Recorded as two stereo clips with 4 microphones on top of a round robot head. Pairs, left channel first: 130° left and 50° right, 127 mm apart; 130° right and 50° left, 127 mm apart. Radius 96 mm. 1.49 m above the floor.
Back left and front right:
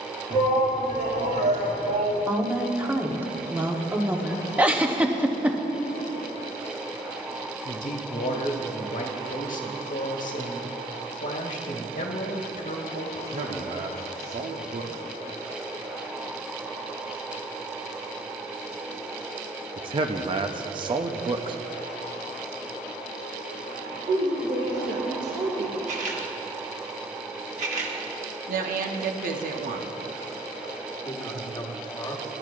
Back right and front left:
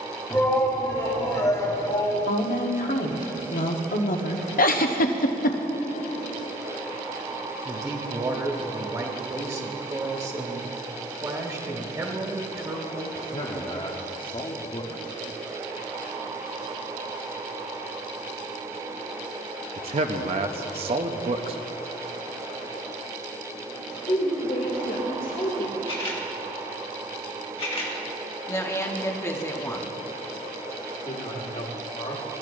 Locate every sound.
0.3 s a shout: 55° right, 3 m; by 2.2 s 75° right, 2.5 m
2.3 s a woman speaking: 125° right, 1.1 m
4.6 s a giggle: 130° right, 0.6 m
7.7 s a man speaking: 115° left, 1.5 m
13.2 s a man speaking: 85° right, 0.8 m
19.8 s a man speaking: 5° left, 0.7 m
24.1 s a woman speaking: 85° right, 2.0 m
25.9 s a camera shutter: 80° right, 1.5 m
28.5 s a woman speaking: 60° right, 1.0 m
31.1 s a man speaking: 170° right, 1.3 m